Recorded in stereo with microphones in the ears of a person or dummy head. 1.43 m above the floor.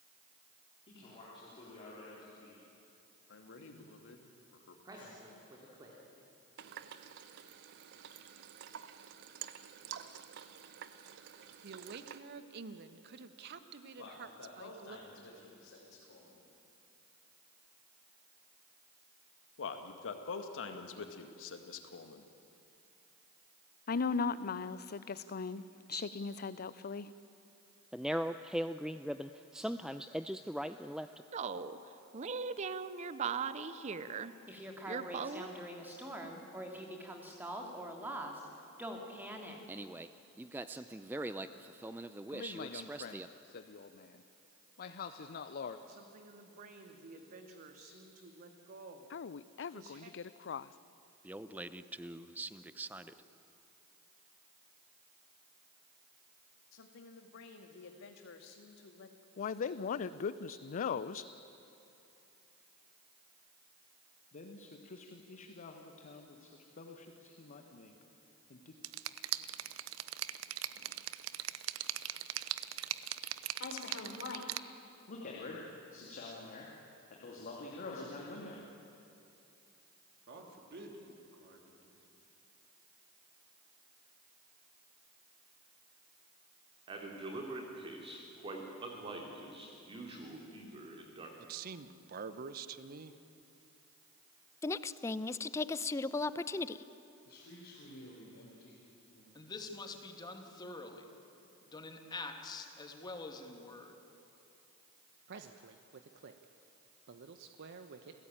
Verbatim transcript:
He can watch until we are ready to flee. I'm ready, beloved, for her presence for the cliff. The Awakener of England could have captivated well, hearts by glitter. Well, you've got both diamonds with you, said Miss Coleman. I know not, Miles, said Gascoigne, shaking his head doubtfully. The narrow, pale green ribbon sometimes edges the right and left. Oh, lay down your body here. If your car breaks down during a storm, or if you become stalled or lost, don't panic. Anyway, you've got something very like the fulfillment of the wish you expressed the other. Said the old man. My house is not large. Something in the brain of the adventurers seemed to let go. How are we ever going to get across? The old lady, too, seemed excited. Something in the brain of the adventurers seemed to let go. Why, they wanted, goodness knows. Then Sir Tristram issued out of the town with such fellowship as he might make, and did. As for Helen White. Look, Edward, said Challoner, at those lovely girls and young women. God forbid, cried Edward. At a deliberate pace, quite unlike his usual eager and dark. It seemed barbarous to me. The next thing is to take a suitable opportunity. The streets were nearly empty. And this must be done thoroughly, done in acts as well as in word. Presently, with a click, the little square wicket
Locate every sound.
0.9 s a man speaking: 20° left (ahead or behind), 4.5 m
3.3 s a man speaking: 85° left, 2.5 m
4.8 s a man speaking: 25° right (ahead or behind), 3 m
6.6 s a running tap: 50° right (ahead or behind), 0.7 m
11.6 s a woman speaking: 55° right (ahead or behind), 1.4 m
14.0 s a man speaking: 65° left (ahead or behind), 7 m
19.6 s a man speaking: 85° left, 2 m
23.9 s a woman speaking: 40° left (ahead or behind), 0.8 m
27.9 s a man speaking: 5° left (ahead or behind), 0.5 m
31.3 s a woman speaking: 30° right (ahead or behind), 0.9 m
34.5 s a woman speaking: 15° right (ahead or behind), 2.5 m
39.7 s a man speaking: 5° right (ahead or behind), 0.5 m
42.3 s a man speaking: 60° left (ahead or behind), 0.9 m
45.9 s a woman speaking: 55° right (ahead or behind), 2 m
49.1 s a woman speaking: 55° left (ahead or behind), 0.7 m
51.2 s a man speaking: centre (ahead or behind), 1.0 m
56.7 s a woman speaking: 60° left (ahead or behind), 2 m
59.4 s a man speaking: 35° left (ahead or behind), 0.6 m
64.3 s a man speaking: 35° left (ahead or behind), 1.7 m
68.8 s a finger snap: 85° right, 0.6 m
73.6 s a woman speaking: 85° left, 4 m
75.1 s a man speaking: 35° left (ahead or behind), 2.5 m
80.3 s a man speaking: 50° right (ahead or behind), 3.5 m
86.9 s a man speaking: 35° right (ahead or behind), 3 m
91.4 s a man speaking: 45° right (ahead or behind), 1.1 m
94.6 s a woman speaking: 25° left (ahead or behind), 0.8 m
97.2 s a man speaking: 55° left (ahead or behind), 4.5 m
99.3 s a man speaking: 35° left (ahead or behind), 2.5 m
105.3 s a man speaking: 55° right (ahead or behind), 1.1 m